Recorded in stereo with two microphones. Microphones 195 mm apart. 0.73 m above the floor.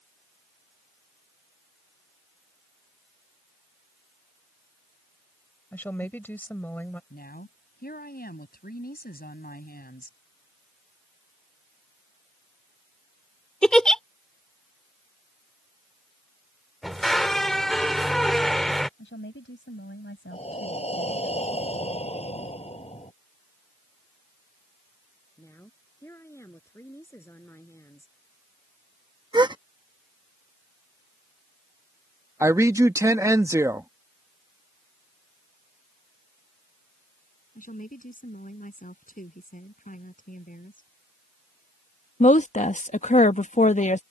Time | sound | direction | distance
5.7 | a woman speaking | 10° left (ahead or behind) | ?
7.1 | a woman speaking | 50° left (ahead or behind) | ?
13.6 | a giggle | 5° left (ahead or behind) | ?
16.8 | a squeak | centre (ahead or behind) | ?
19.0 | a woman speaking | 80° left | ?
20.3 | breathing | 30° left (ahead or behind) | ?
25.4 | a woman speaking | 15° left (ahead or behind) | ?
29.3 | a gasp | 25° right (ahead or behind) | ?
32.4 | a woman speaking | 15° right (ahead or behind) | ?
37.5 | a woman speaking | 45° left (ahead or behind) | ?
42.2 | a woman speaking | 40° left (ahead or behind) | ?